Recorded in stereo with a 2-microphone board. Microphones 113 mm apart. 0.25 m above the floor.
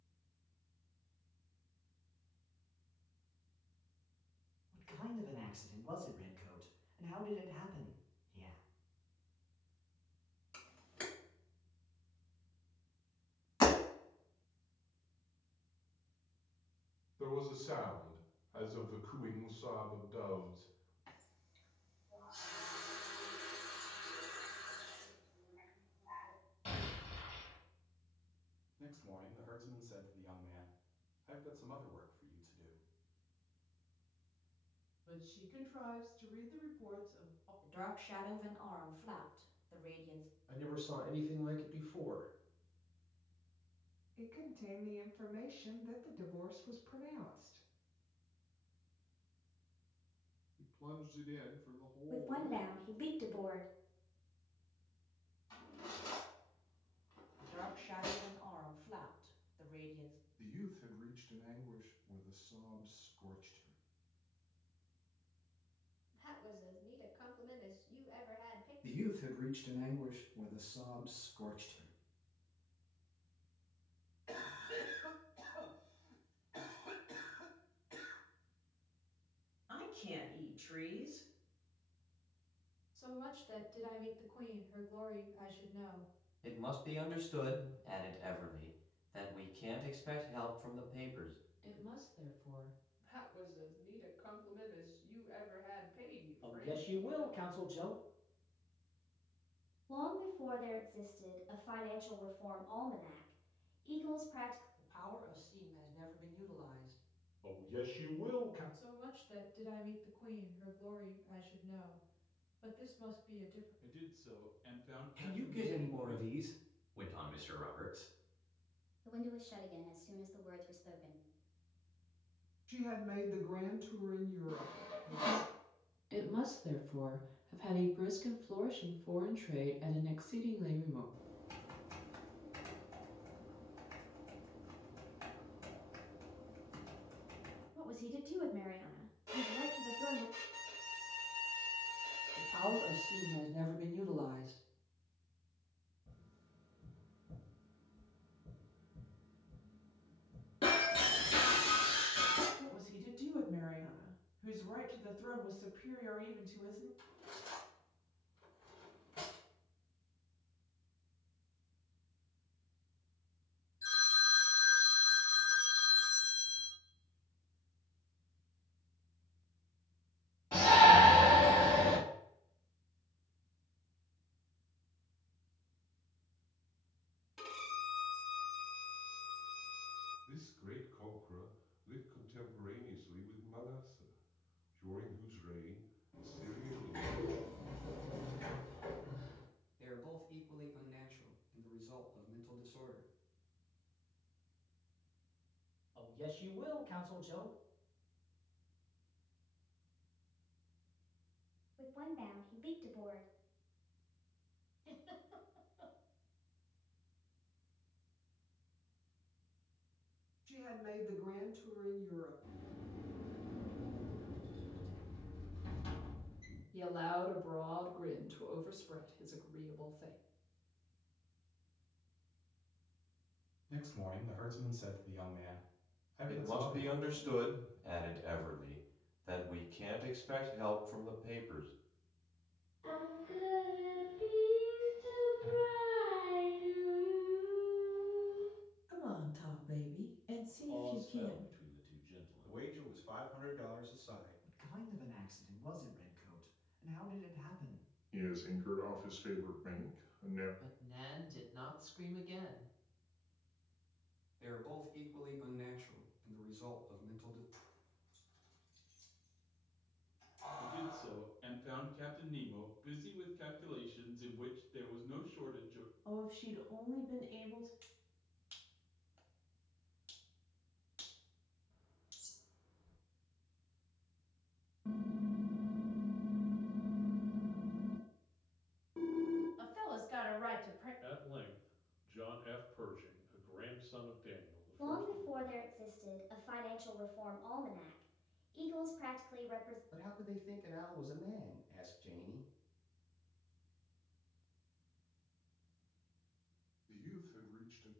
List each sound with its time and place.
4.7 s a man speaking: 10° right (ahead or behind), 1.7 m
10.5 s a camera shutter: 10° left (ahead or behind), 1.0 m
13.6 s breaking glass: 45° left (ahead or behind), 1.3 m
17.2 s a man speaking: 45° left (ahead or behind), 1.9 m
21.1 s a running tap: 45° left (ahead or behind), 1.3 m
26.6 s an explosion: 65° left (ahead or behind), 1.7 m
28.8 s a man speaking: 25° right (ahead or behind), 1.4 m
35.1 s a woman speaking: 20° left (ahead or behind), 1.4 m
37.6 s a woman speaking: 20° left (ahead or behind), 0.9 m
40.5 s a man speaking: 15° left (ahead or behind), 1.1 m
44.2 s a woman speaking: 20° right (ahead or behind), 1.1 m
50.6 s a man speaking: 35° left (ahead or behind), 1.8 m
52.1 s a woman speaking: 25° left (ahead or behind), 1.0 m
55.5 s cutlery clinking: 35° left (ahead or behind), 1.0 m
57.4 s a woman speaking: 10° left (ahead or behind), 1.1 m
60.4 s a man speaking: 10° right (ahead or behind), 1.7 m
66.1 s a woman speaking: 45° left (ahead or behind), 2.0 m
68.8 s a man speaking: 20° left (ahead or behind), 1.4 m
74.3 s a cough: 30° left (ahead or behind), 1.2 m
79.7 s a woman speaking: 20° right (ahead or behind), 1.8 m
83.0 s a woman speaking: 45° left (ahead or behind), 1.9 m
86.4 s a man speaking: 5° left (ahead or behind), 1.3 m
91.6 s a woman speaking: 15° left (ahead or behind), 1.7 m
93.0 s a woman speaking: 25° left (ahead or behind), 1.1 m
96.4 s a man speaking: 30° left (ahead or behind), 1.4 m
99.9 s a woman speaking: 50° left (ahead or behind), 1.9 m
104.8 s a woman speaking: 45° left (ahead or behind), 2.0 m
107.4 s a man speaking: 45° left (ahead or behind), 1.8 m
108.7 s a woman speaking: 20° left (ahead or behind), 1.3 m
113.8 s a man speaking: centre (ahead or behind), 1.2 m
115.2 s a man speaking: 20° right (ahead or behind), 1.0 m
119.0 s a woman speaking: 5° left (ahead or behind), 1.1 m
122.7 s a woman speaking: 20° right (ahead or behind), 1.0 m
124.5 s sawing: 45° left (ahead or behind), 1.4 m
126.1 s a woman speaking: centre (ahead or behind), 1.1 m
131.1 s typing on a keyboard: 30° right (ahead or behind), 1.2 m
137.8 s a woman speaking: 15° right (ahead or behind), 0.9 m
139.3 s a violin: 30° right (ahead or behind), 0.8 m
142.4 s a woman speaking: 30° right (ahead or behind), 1.2 m
146.1 s tapping: 40° left (ahead or behind), 1.7 m
150.6 s breaking glass: 60° left (ahead or behind), 1.0 m
152.6 s a woman speaking: 35° left (ahead or behind), 1.2 m
157.0 s cutlery clinking: 50° left (ahead or behind), 1.8 m
163.8 s a phone ringing: 25° left (ahead or behind), 1.0 m
170.5 s a shout: 30° left (ahead or behind), 1.6 m
177.4 s a violin: 5° right (ahead or behind), 0.8 m
180.3 s a man speaking: 20° left (ahead or behind), 1.7 m
186.1 s a sliding door: 20° left (ahead or behind), 0.9 m
189.8 s a man speaking: 15° left (ahead or behind), 1.3 m
195.9 s a man speaking: 40° left (ahead or behind), 1.6 m
201.8 s a woman speaking: 15° right (ahead or behind), 1.0 m
204.8 s a giggle: 5° right (ahead or behind), 1.2 m
210.5 s a woman speaking: 25° right (ahead or behind), 1.4 m
212.4 s a sliding door: 65° left (ahead or behind), 1.2 m
216.7 s a woman speaking: 25° left (ahead or behind), 1.0 m
223.7 s a man speaking: 55° left (ahead or behind), 1.9 m
226.3 s a man speaking: 20° right (ahead or behind), 1.2 m
232.8 s singing: 60° left (ahead or behind), 1.8 m
238.9 s a woman speaking: 25° left (ahead or behind), 1.3 m
240.5 s a man speaking: 60° left (ahead or behind), 1.8 m
242.4 s a man speaking: 45° left (ahead or behind), 2.0 m
244.4 s a man speaking: 10° left (ahead or behind), 1.1 m
248.1 s a man speaking: centre (ahead or behind), 1.0 m
250.6 s a woman speaking: 10° right (ahead or behind), 1.8 m
254.4 s a man speaking: 15° right (ahead or behind), 1.6 m
257.5 s keys jangling: 55° left (ahead or behind), 1.3 m
260.6 s a man speaking: 10° left (ahead or behind), 1.3 m
266.1 s a woman speaking: 30° left (ahead or behind), 1.8 m
267.8 s a finger snap: 20° right (ahead or behind), 0.7 m
271.7 s a bird: 35° left (ahead or behind), 0.9 m
274.9 s typing on a keyboard: 15° left (ahead or behind), 0.5 m
279.6 s a woman speaking: 10° left (ahead or behind), 1.4 m
281.0 s a man speaking: 5° left (ahead or behind), 1.0 m
284.8 s a woman speaking: 5° left (ahead or behind), 1.3 m
289.9 s a man speaking: 15° left (ahead or behind), 1.6 m
296.9 s a man speaking: 50° left (ahead or behind), 1.6 m